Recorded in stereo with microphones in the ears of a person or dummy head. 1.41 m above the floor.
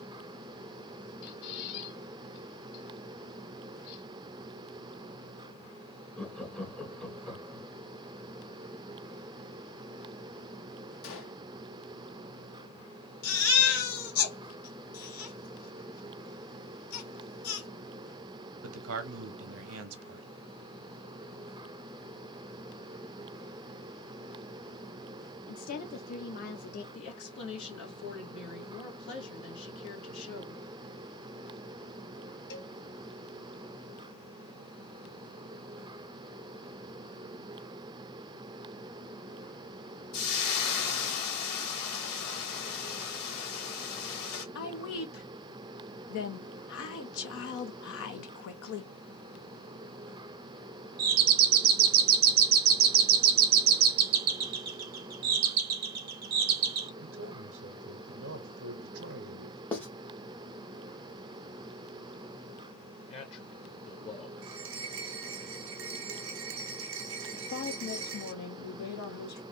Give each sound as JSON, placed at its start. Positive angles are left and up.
{"t": 1.2, "sound": "a squeak", "side_deg": 55, "distance_m": 1.5}
{"t": 6.2, "sound": "laughter", "side_deg": 5, "distance_m": 1.0}
{"t": 11.0, "sound": "a gunshot", "side_deg": 65, "distance_m": 1.3}
{"t": 13.2, "sound": "a baby crying", "side_deg": 80, "distance_m": 2.0}
{"t": 18.6, "sound": "a man speaking", "side_deg": -75, "distance_m": 0.8}
{"t": 25.5, "sound": "a woman speaking", "side_deg": 45, "distance_m": 0.5}
{"t": 26.9, "sound": "a woman speaking", "side_deg": 70, "distance_m": 1.6}
{"t": 32.5, "sound": "a cowbell", "side_deg": 75, "distance_m": 1.7}
{"t": 40.1, "sound": "frying", "side_deg": 55, "distance_m": 1.9}
{"t": 44.5, "sound": "a woman speaking", "side_deg": 70, "distance_m": 1.1}
{"t": 51.0, "sound": "a doorbell", "side_deg": -50, "distance_m": 0.7}
{"t": 57.0, "sound": "a man speaking", "side_deg": -65, "distance_m": 0.7}
{"t": 59.7, "sound": "writing", "side_deg": 10, "distance_m": 1.0}
{"t": 63.1, "sound": "a man speaking", "side_deg": 30, "distance_m": 0.7}
{"t": 64.4, "sound": "a bell", "side_deg": -70, "distance_m": 0.8}
{"t": 67.3, "sound": "a woman speaking", "side_deg": 75, "distance_m": 1.3}